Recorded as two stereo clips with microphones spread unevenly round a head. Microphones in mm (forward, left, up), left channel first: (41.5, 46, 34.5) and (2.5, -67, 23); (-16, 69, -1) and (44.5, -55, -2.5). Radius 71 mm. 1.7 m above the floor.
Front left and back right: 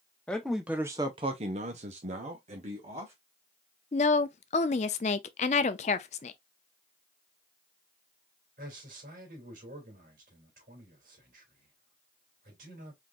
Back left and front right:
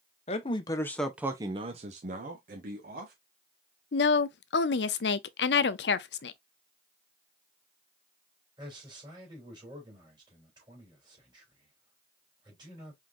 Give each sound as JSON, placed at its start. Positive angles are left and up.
{"t": 0.3, "sound": "a man speaking", "azimuth_deg": 150, "distance_m": 0.9}
{"t": 3.9, "sound": "a woman speaking", "azimuth_deg": 115, "distance_m": 0.5}
{"t": 8.6, "sound": "a man speaking", "azimuth_deg": -125, "distance_m": 3.0}